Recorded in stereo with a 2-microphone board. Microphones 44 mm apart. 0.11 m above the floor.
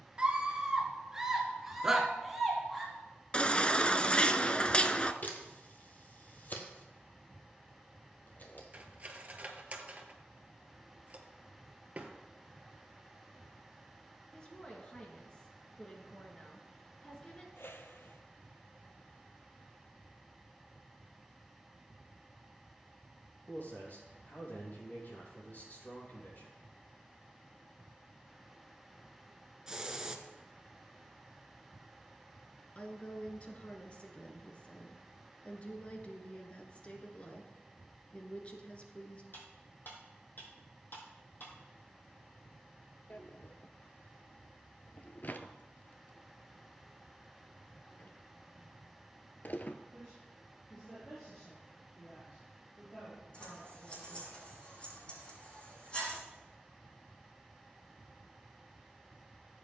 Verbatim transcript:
His Royal Highness, put in Coronel, has given... Will says, how then do you make your for this strong conviction? I'm going to harness again, he said, and do my duty in that state of life in which it has pleased. Is that necessary? He asked, without dark hesitation.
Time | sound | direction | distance
0.2 | a scream | 25° right (ahead or behind) | 1.5 m
1.8 | a shout | 10° right (ahead or behind) | 1.1 m
3.3 | a baby crying | 30° left (ahead or behind) | 0.5 m
5.2 | a camera shutter | 45° left (ahead or behind) | 1.5 m
8.7 | cutlery clinking | 35° right (ahead or behind) | 1.3 m
14.3 | a woman speaking | 25° left (ahead or behind) | 1.7 m
17.6 | a whoosh | 70° left (ahead or behind) | 0.6 m
23.5 | a man speaking | 50° left (ahead or behind) | 3.5 m
29.7 | a hiss | 15° right (ahead or behind) | 0.9 m
32.8 | a woman speaking | 35° left (ahead or behind) | 1.4 m
39.3 | cutlery clinking | 55° left (ahead or behind) | 2.5 m
43.1 | a drawer | 45° left (ahead or behind) | 0.6 m
49.9 | a woman speaking | 20° left (ahead or behind) | 5.5 m
53.3 | scissors | 30° left (ahead or behind) | 4.5 m